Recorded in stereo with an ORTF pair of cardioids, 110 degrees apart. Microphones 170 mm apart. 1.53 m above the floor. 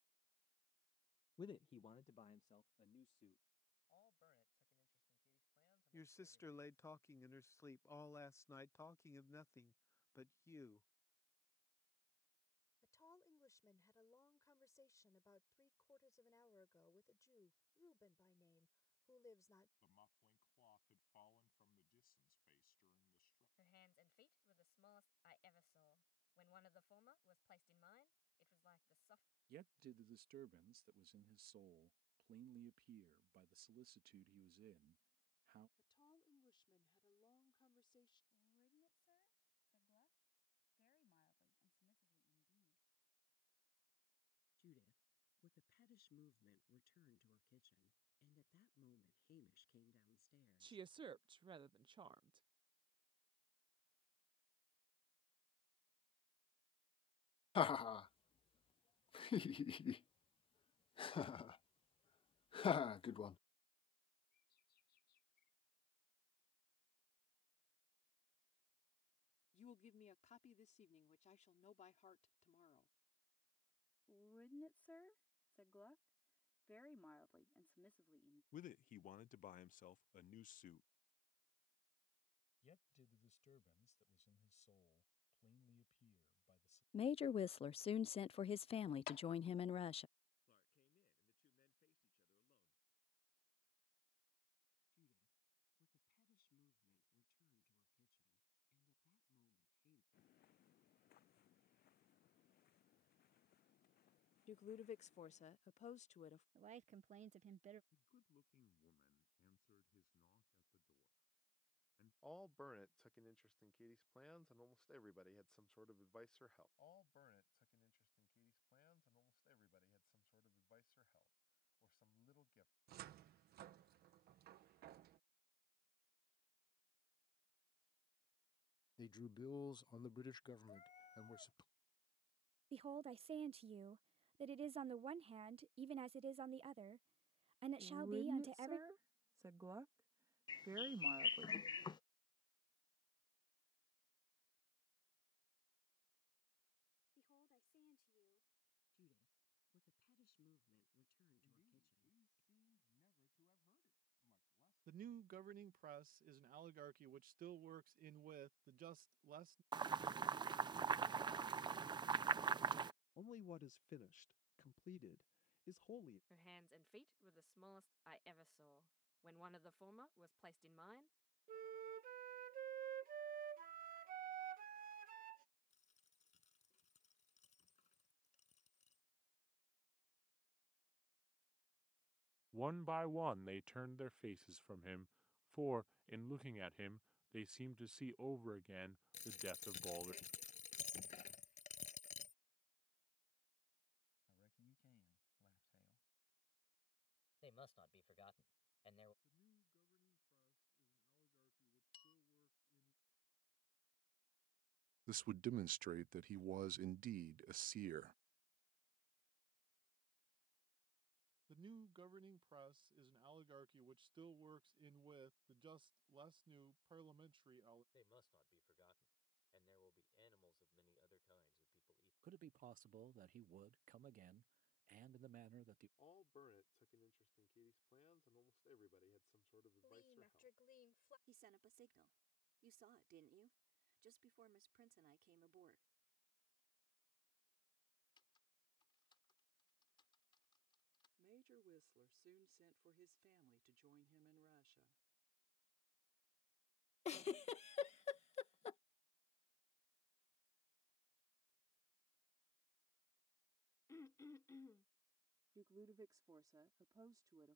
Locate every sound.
1.4 s a man speaking: 20° left; by 3.4 s 45° left
3.9 s a man speaking: 70° left
5.9 s a man speaking: 15° left
12.8 s a woman speaking: 20° left
19.8 s a man speaking: 60° left
23.6 s a woman speaking: 70° left
29.5 s a man speaking: 70° right
35.8 s a woman speaking: 25° left
38.3 s a woman speaking: 55° left
44.6 s a woman speaking: 65° left
50.6 s a woman speaking: 30° right
57.5 s laughter: 30° left
64.3 s a bird: 65° left
69.5 s a woman speaking: 45° left
74.1 s a woman speaking: 10° left
78.5 s a man speaking: 50° left
82.6 s a man speaking: 40° left
86.9 s a woman speaking: 35° left
89.1 s a clap: 65° left
90.5 s a man speaking: 55° left
94.9 s a woman speaking: 65° left
100.1 s footsteps: 65° left
104.5 s a woman speaking: 45° left
106.5 s a woman speaking: 45° right
107.9 s a man speaking: 55° left
112.2 s a man speaking: 5° left
116.8 s a man speaking: 60° left
122.9 s a cupboard door: 65° right
129.0 s a man speaking: 25° left
130.7 s a cat meowing: 45° left
132.7 s a woman speaking: 35° right
137.8 s a woman speaking: 20° right
140.5 s a bird: 25° left
147.2 s a woman speaking: 60° left
148.9 s a woman speaking: 65° left
151.4 s a man speaking: 50° left
154.9 s a man speaking: 60° right
159.7 s boiling: 25° right
163.2 s a man speaking: 50° left
166.3 s a woman speaking: straight ahead
171.5 s a flute: 55° right
175.7 s a dropped coin: 45° left
182.5 s a man speaking: 5° right
189.1 s a dropped coin: 45° left
194.3 s a man speaking: 60° left
197.4 s a man speaking: 35° left
199.2 s a man speaking: 60° left
201.9 s a bell: 30° left
205.1 s a man speaking: 55° right
211.5 s a man speaking: 30° right
217.9 s a man speaking: 25° left
222.2 s a man speaking: 55° right
226.0 s a man speaking: 45° left
229.8 s a woman speaking: 55° left
231.3 s a woman speaking: 65° right
238.2 s typing on a keyboard: 25° left
241.2 s a woman speaking: 70° right
247.1 s a giggle: 40° left
253.9 s throat clearing: 15° left
255.6 s a woman speaking: 20° right